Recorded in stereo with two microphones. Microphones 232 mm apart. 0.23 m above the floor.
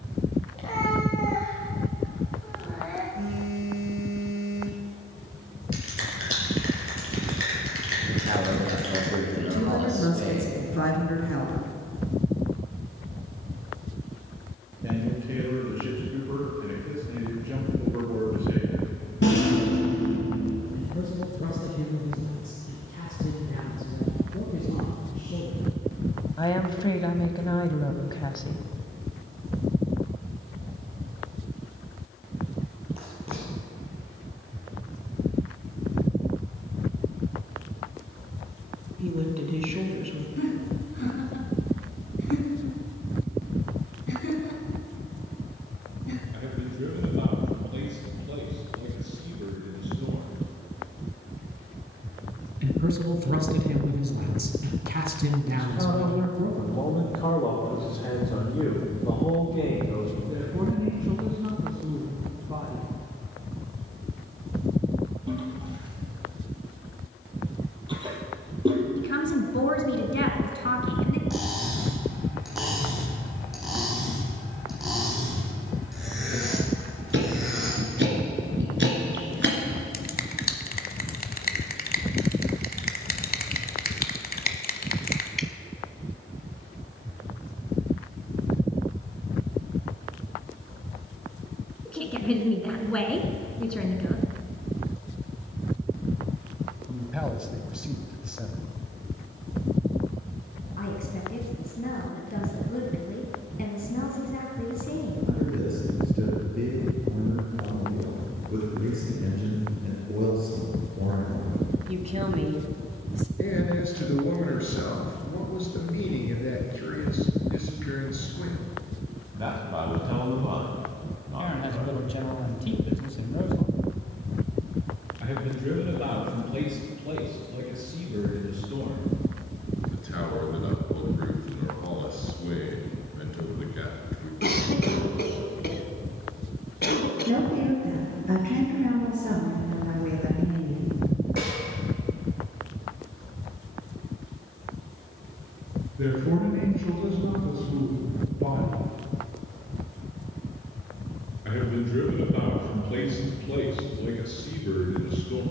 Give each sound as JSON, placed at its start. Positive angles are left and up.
{"t": 0.5, "sound": "a cat meowing", "side_deg": 25, "distance_m": 4.0}
{"t": 3.1, "sound": "a phone buzzing", "side_deg": -70, "distance_m": 3.0}
{"t": 5.7, "sound": "a finger snap", "side_deg": -65, "distance_m": 4.0}
{"t": 8.1, "sound": "a man speaking", "side_deg": -30, "distance_m": 3.0}
{"t": 9.5, "sound": "a woman speaking", "side_deg": 70, "distance_m": 3.0}
{"t": 14.8, "sound": "a man speaking", "side_deg": -10, "distance_m": 5.5}
{"t": 19.2, "sound": "a rattle", "side_deg": 50, "distance_m": 4.5}
{"t": 20.8, "sound": "a man speaking", "side_deg": 35, "distance_m": 2.5}
{"t": 26.4, "sound": "a woman speaking", "side_deg": 20, "distance_m": 1.1}
{"t": 33.0, "sound": "writing", "side_deg": -25, "distance_m": 4.5}
{"t": 39.0, "sound": "a woman speaking", "side_deg": -30, "distance_m": 2.5}
{"t": 40.4, "sound": "laughter", "side_deg": 50, "distance_m": 2.5}
{"t": 46.3, "sound": "a man speaking", "side_deg": -50, "distance_m": 5.0}
{"t": 52.6, "sound": "a man speaking", "side_deg": -45, "distance_m": 1.6}
{"t": 55.5, "sound": "a man speaking", "side_deg": 25, "distance_m": 6.5}
{"t": 60.3, "sound": "a man speaking", "side_deg": -20, "distance_m": 1.8}
{"t": 65.3, "sound": "a toilet flushing", "side_deg": -20, "distance_m": 2.5}
{"t": 69.0, "sound": "a woman speaking", "side_deg": 50, "distance_m": 1.9}
{"t": 71.3, "sound": "cutlery clinking", "side_deg": 0, "distance_m": 5.5}
{"t": 77.1, "sound": "ticking", "side_deg": -50, "distance_m": 3.0}
{"t": 79.9, "sound": "a finger snap", "side_deg": 40, "distance_m": 1.0}
{"t": 85.4, "sound": "dripping", "side_deg": 0, "distance_m": 0.9}
{"t": 91.8, "sound": "a woman speaking", "side_deg": 5, "distance_m": 2.5}
{"t": 96.9, "sound": "a man speaking", "side_deg": -5, "distance_m": 1.1}
{"t": 100.8, "sound": "a woman speaking", "side_deg": 40, "distance_m": 1.8}
{"t": 105.2, "sound": "a man speaking", "side_deg": -40, "distance_m": 5.0}
{"t": 111.9, "sound": "a woman speaking", "side_deg": -30, "distance_m": 1.4}
{"t": 113.4, "sound": "a man speaking", "side_deg": 60, "distance_m": 3.0}
{"t": 119.3, "sound": "a man speaking", "side_deg": -20, "distance_m": 1.9}
{"t": 121.4, "sound": "a man speaking", "side_deg": 25, "distance_m": 1.4}
{"t": 125.2, "sound": "a man speaking", "side_deg": -35, "distance_m": 5.5}
{"t": 129.9, "sound": "a man speaking", "side_deg": 60, "distance_m": 3.0}
{"t": 134.4, "sound": "a cough", "side_deg": 45, "distance_m": 1.6}
{"t": 137.3, "sound": "a woman speaking", "side_deg": -35, "distance_m": 3.0}
{"t": 141.4, "sound": "a snare drum", "side_deg": -45, "distance_m": 5.5}
{"t": 146.0, "sound": "a man speaking", "side_deg": -65, "distance_m": 4.5}
{"t": 151.4, "sound": "a man speaking", "side_deg": 55, "distance_m": 4.5}